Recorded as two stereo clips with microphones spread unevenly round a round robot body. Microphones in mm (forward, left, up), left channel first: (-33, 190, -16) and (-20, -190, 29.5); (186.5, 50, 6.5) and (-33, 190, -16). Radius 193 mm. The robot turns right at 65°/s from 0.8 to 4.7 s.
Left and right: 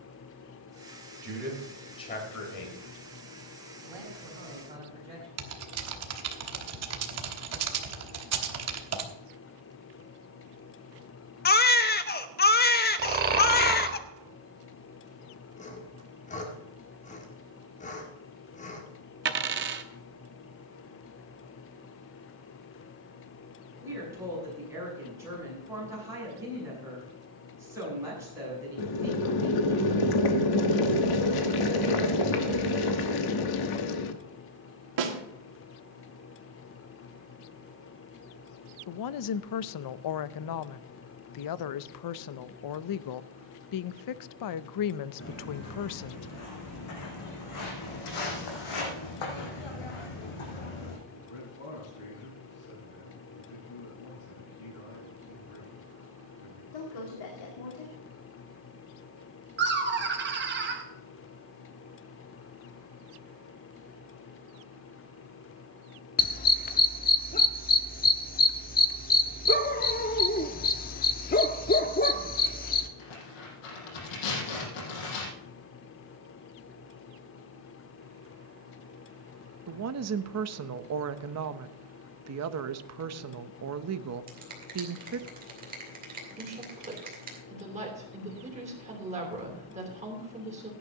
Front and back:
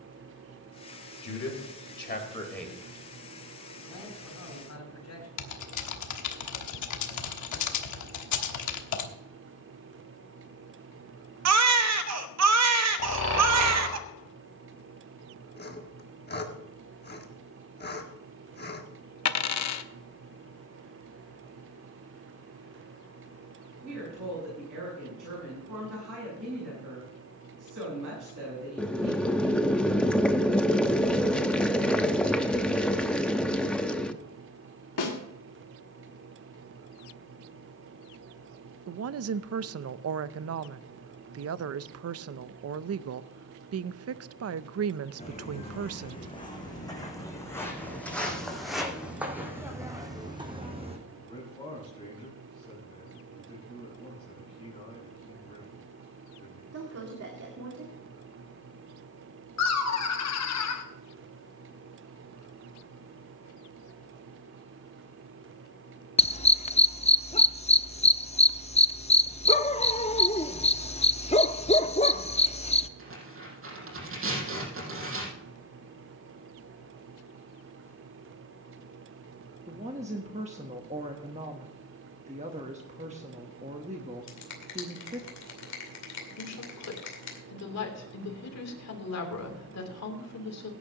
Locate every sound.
1.2 s a man speaking: 35° right, 4 m; by 2.8 s 65° left, 4 m
3.8 s a man speaking: 70° right, 6 m; by 5.3 s 10° right, 6 m
5.4 s typing on a keyboard: 35° right, 1.3 m
11.4 s a baby crying: 155° left, 0.6 m
13.0 s snoring: 150° right, 1.4 m
15.6 s sawing: 20° left, 1.9 m
19.2 s a dropped coin: 25° right, 0.8 m
23.8 s a woman speaking: 170° right, 7 m
28.8 s boiling: 55° left, 1.0 m
35.0 s a snare drum: 65° right, 2 m
38.9 s a woman speaking: 125° left, 0.5 m
45.2 s footsteps: 35° left, 4.5 m; by 51.0 s 80° left, 3.5 m
51.1 s a man speaking: 40° left, 5 m
56.7 s a woman speaking: 120° left, 2 m
59.6 s laughter: 20° right, 1.3 m
66.2 s a dog barking: 25° left, 0.6 m
73.0 s tearing paper: 110° left, 5.5 m
79.7 s a woman speaking: 140° right, 0.7 m
84.3 s a finger snap: 20° right, 2.5 m
86.4 s a woman speaking: 15° right, 3 m